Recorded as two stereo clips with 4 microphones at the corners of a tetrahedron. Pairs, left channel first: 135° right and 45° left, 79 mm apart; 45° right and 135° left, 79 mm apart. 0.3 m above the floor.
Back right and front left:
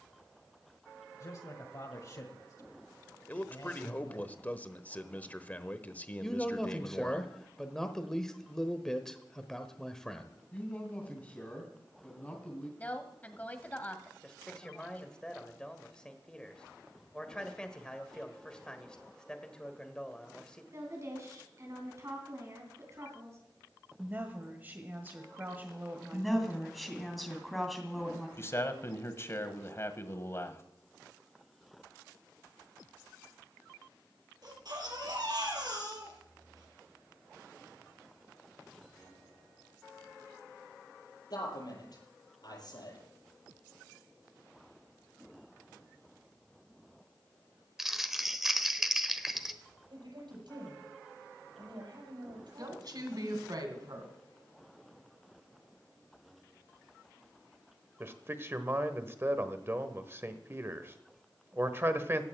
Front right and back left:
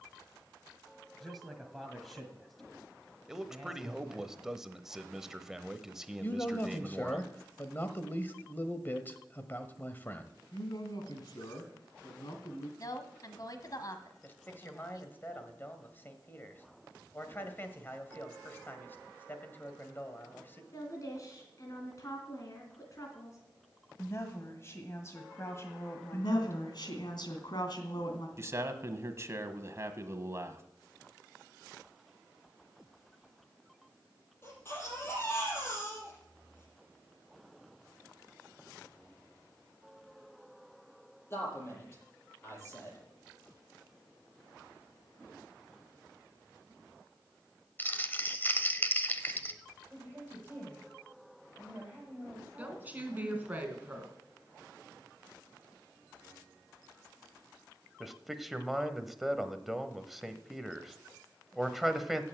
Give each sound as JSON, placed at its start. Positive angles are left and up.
{"t": 1.2, "sound": "a man speaking", "azimuth_deg": -135, "distance_m": 1.6}
{"t": 3.3, "sound": "a man speaking", "azimuth_deg": -155, "distance_m": 0.9}
{"t": 6.2, "sound": "a man speaking", "azimuth_deg": -60, "distance_m": 1.1}
{"t": 10.5, "sound": "a man speaking", "azimuth_deg": -65, "distance_m": 3.0}
{"t": 12.8, "sound": "a woman speaking", "azimuth_deg": -70, "distance_m": 1.8}
{"t": 14.2, "sound": "a man speaking", "azimuth_deg": -65, "distance_m": 1.6}
{"t": 20.7, "sound": "a woman speaking", "azimuth_deg": 0, "distance_m": 2.5}
{"t": 24.0, "sound": "a woman speaking", "azimuth_deg": -10, "distance_m": 1.4}
{"t": 26.1, "sound": "a woman speaking", "azimuth_deg": -45, "distance_m": 2.5}
{"t": 28.4, "sound": "a man speaking", "azimuth_deg": 180, "distance_m": 1.6}
{"t": 34.4, "sound": "a baby crying", "azimuth_deg": 15, "distance_m": 5.0}
{"t": 41.3, "sound": "a man speaking", "azimuth_deg": -105, "distance_m": 8.5}
{"t": 47.8, "sound": "crumpling", "azimuth_deg": -35, "distance_m": 1.1}
{"t": 49.9, "sound": "a woman speaking", "azimuth_deg": 65, "distance_m": 7.5}
{"t": 52.6, "sound": "a woman speaking", "azimuth_deg": 70, "distance_m": 3.0}
{"t": 58.0, "sound": "a man speaking", "azimuth_deg": 50, "distance_m": 1.1}